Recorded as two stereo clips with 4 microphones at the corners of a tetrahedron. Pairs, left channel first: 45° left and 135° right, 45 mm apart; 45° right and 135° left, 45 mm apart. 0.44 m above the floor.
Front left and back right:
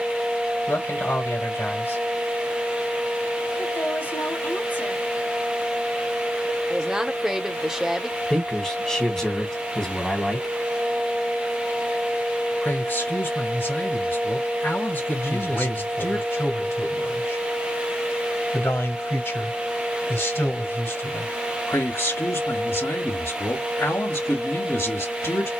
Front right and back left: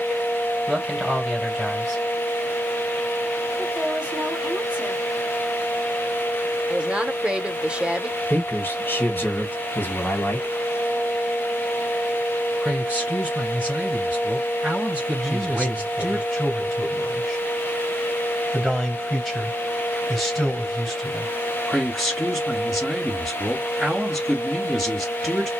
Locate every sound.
0.7 s a man speaking: 60° left, 3 m
3.6 s a woman speaking: 70° left, 2.5 m
6.7 s a woman speaking: 155° left, 0.7 m
8.3 s a man speaking: 30° right, 1.3 m
12.6 s a man speaking: 80° left, 2 m
15.2 s a man speaking: 40° left, 2 m
21.7 s a man speaking: 45° left, 2.5 m